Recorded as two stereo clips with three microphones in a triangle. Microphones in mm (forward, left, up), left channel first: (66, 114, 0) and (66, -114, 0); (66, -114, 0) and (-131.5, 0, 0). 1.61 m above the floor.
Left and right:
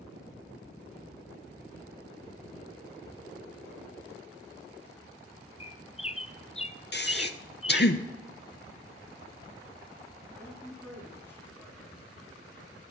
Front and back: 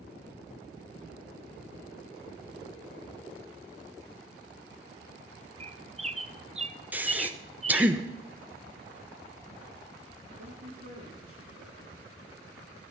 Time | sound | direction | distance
5.6 | a bird | 120° left | 0.6 m
6.9 | breathing | 70° left | 0.7 m
10.4 | a man speaking | 170° left | 4 m